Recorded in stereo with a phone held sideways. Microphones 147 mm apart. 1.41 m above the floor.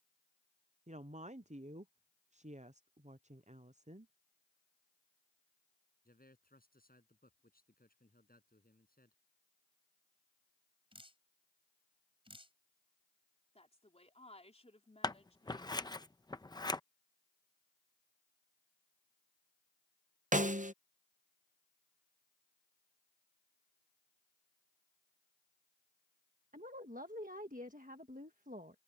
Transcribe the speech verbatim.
"You don't mind, do you?" she asked, watching Allison. Javert thrust aside the book which the coachman held out to him and said, "That's the way I should have managed." And what a lovely idea to have a blue floor.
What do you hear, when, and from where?
0.9 s a woman speaking: 50° right (ahead or behind)
6.0 s a man speaking: 85° left
10.9 s dripping: 40° right (ahead or behind)
13.6 s a woman speaking: 45° left (ahead or behind)
15.0 s scissors: 25° left (ahead or behind)
20.3 s a snare drum: 60° right (ahead or behind)
26.5 s a woman speaking: 70° right (ahead or behind)